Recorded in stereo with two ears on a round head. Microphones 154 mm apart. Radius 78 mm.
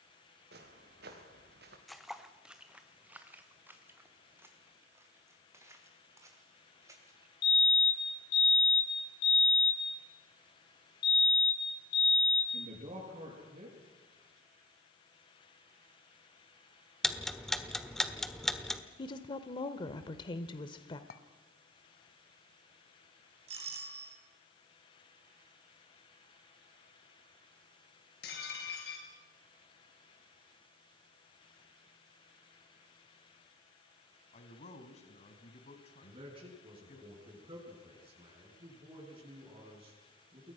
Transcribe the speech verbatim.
In the dog cart clip. He does not longer appertain to his fa- I arose and argued about trying. The merchant was a portly, purple-faced man who bore his new honors with a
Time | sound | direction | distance
0.5 | footsteps | 65° right (ahead or behind) | 6 m
1.9 | footsteps | centre (ahead or behind) | 1.5 m
7.4 | a fire alarm | 60° left (ahead or behind) | 8.5 m
12.5 | a man speaking | 40° right (ahead or behind) | 7.5 m
17.0 | ticking | 5° left (ahead or behind) | 1.3 m
19.0 | a woman speaking | 30° left (ahead or behind) | 1.2 m
21.1 | a clink | 55° left (ahead or behind) | 1.6 m
23.5 | a doorbell | 35° right (ahead or behind) | 3.5 m
28.2 | dishes clattering | 60° left (ahead or behind) | 6 m
34.3 | a man speaking | 40° left (ahead or behind) | 3 m
36.0 | a man speaking | 30° right (ahead or behind) | 6.5 m